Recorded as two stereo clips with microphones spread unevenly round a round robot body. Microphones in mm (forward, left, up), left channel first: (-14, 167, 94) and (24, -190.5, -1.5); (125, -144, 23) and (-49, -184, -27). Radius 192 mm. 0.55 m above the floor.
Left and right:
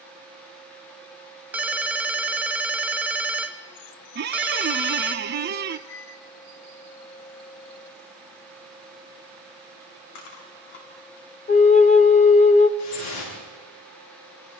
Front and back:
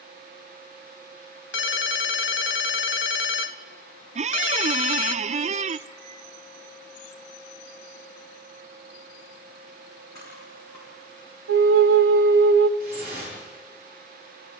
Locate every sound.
1.5 s a ringtone: 5° right, 1.1 m
4.2 s a squeak: 145° right, 0.5 m
5.9 s a microwave: 55° left, 3.5 m
10.2 s chewing: 95° left, 7 m
11.5 s a flute: 165° left, 0.8 m
12.8 s dripping: 95° left, 8.5 m